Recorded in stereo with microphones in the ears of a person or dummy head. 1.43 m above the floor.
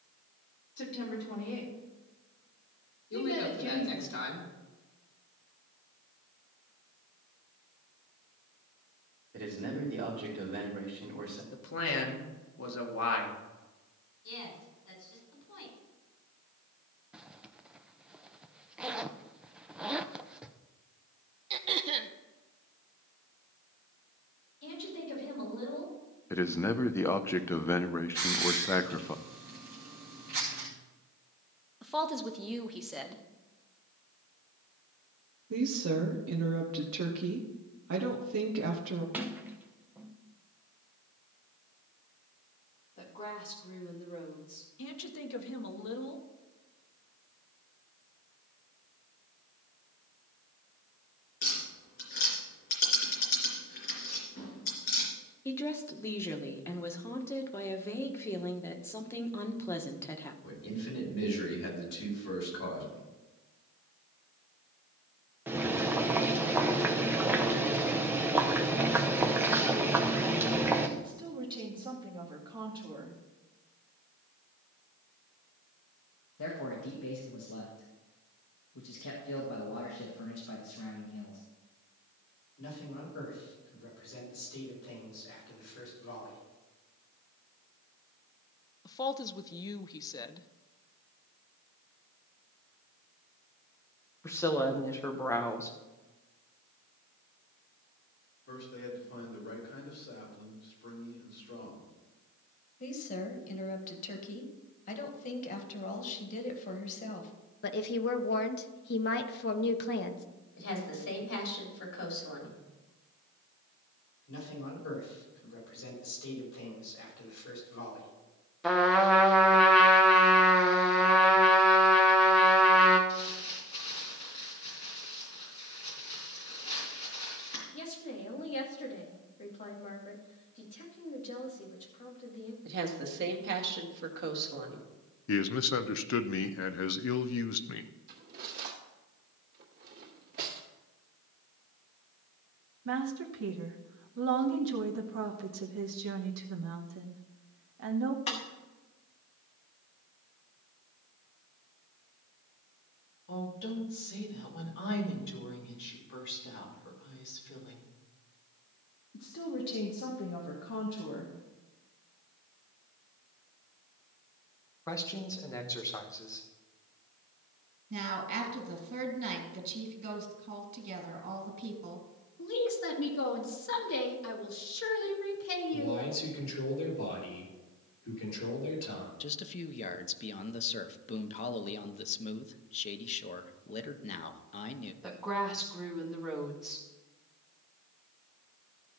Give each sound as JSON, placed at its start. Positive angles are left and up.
{"t": 0.8, "sound": "a woman speaking", "side_deg": 45, "distance_m": 3.0}
{"t": 3.1, "sound": "a man speaking", "side_deg": 85, "distance_m": 3.5}
{"t": 9.3, "sound": "a man speaking", "side_deg": -55, "distance_m": 2.5}
{"t": 11.5, "sound": "a man speaking", "side_deg": 80, "distance_m": 1.9}
{"t": 14.2, "sound": "a woman speaking", "side_deg": 85, "distance_m": 4.5}
{"t": 17.1, "sound": "a zipper", "side_deg": 0, "distance_m": 0.5}
{"t": 21.5, "sound": "throat clearing", "side_deg": -25, "distance_m": 0.6}
{"t": 24.6, "sound": "a woman speaking", "side_deg": 50, "distance_m": 5.0}
{"t": 26.3, "sound": "a man speaking", "side_deg": 10, "distance_m": 0.6}
{"t": 28.1, "sound": "a hiss", "side_deg": -55, "distance_m": 2.0}
{"t": 31.8, "sound": "a woman speaking", "side_deg": -5, "distance_m": 0.8}
{"t": 35.5, "sound": "a woman speaking", "side_deg": -70, "distance_m": 1.0}
{"t": 39.1, "sound": "a sliding door", "side_deg": -15, "distance_m": 0.8}
{"t": 43.0, "sound": "a woman speaking", "side_deg": 35, "distance_m": 2.5}
{"t": 44.8, "sound": "a woman speaking", "side_deg": 75, "distance_m": 1.3}
{"t": 51.4, "sound": "tapping", "side_deg": 50, "distance_m": 3.5}
{"t": 55.5, "sound": "a woman speaking", "side_deg": 20, "distance_m": 1.1}
{"t": 60.4, "sound": "a man speaking", "side_deg": 70, "distance_m": 5.0}
{"t": 65.5, "sound": "boiling", "side_deg": -15, "distance_m": 0.8}
{"t": 71.0, "sound": "a woman speaking", "side_deg": -25, "distance_m": 1.9}
{"t": 76.4, "sound": "a man speaking", "side_deg": 75, "distance_m": 1.8}
{"t": 82.6, "sound": "a man speaking", "side_deg": 70, "distance_m": 6.0}
{"t": 88.8, "sound": "a woman speaking", "side_deg": 30, "distance_m": 0.5}
{"t": 94.2, "sound": "a woman speaking", "side_deg": 10, "distance_m": 1.2}
{"t": 98.5, "sound": "a man speaking", "side_deg": 60, "distance_m": 4.5}
{"t": 102.8, "sound": "a woman speaking", "side_deg": 50, "distance_m": 1.5}
{"t": 107.6, "sound": "a woman speaking", "side_deg": 60, "distance_m": 1.0}
{"t": 110.6, "sound": "a woman speaking", "side_deg": 85, "distance_m": 4.0}
{"t": 114.3, "sound": "a man speaking", "side_deg": 75, "distance_m": 5.0}
{"t": 118.6, "sound": "a trumpet", "side_deg": -5, "distance_m": 1.1}
{"t": 123.1, "sound": "crumpling", "side_deg": 30, "distance_m": 3.5}
{"t": 127.7, "sound": "a woman speaking", "side_deg": 35, "distance_m": 2.5}
{"t": 132.7, "sound": "a woman speaking", "side_deg": -55, "distance_m": 1.8}
{"t": 135.3, "sound": "a man speaking", "side_deg": 70, "distance_m": 0.6}
{"t": 138.1, "sound": "cutlery clinking", "side_deg": -50, "distance_m": 1.8}
{"t": 142.8, "sound": "a woman speaking", "side_deg": -70, "distance_m": 1.0}
{"t": 148.3, "sound": "breaking glass", "side_deg": 30, "distance_m": 1.3}
{"t": 153.3, "sound": "a woman speaking", "side_deg": 55, "distance_m": 3.0}
{"t": 159.1, "sound": "a woman speaking", "side_deg": 55, "distance_m": 1.2}
{"t": 164.9, "sound": "a man speaking", "side_deg": 15, "distance_m": 1.2}
{"t": 167.9, "sound": "a woman speaking", "side_deg": -40, "distance_m": 2.5}
{"t": 172.4, "sound": "a woman speaking", "side_deg": 80, "distance_m": 2.5}
{"t": 175.7, "sound": "a man speaking", "side_deg": 90, "distance_m": 5.0}
{"t": 179.2, "sound": "a man speaking", "side_deg": 45, "distance_m": 0.8}
{"t": 185.0, "sound": "a woman speaking", "side_deg": -5, "distance_m": 2.0}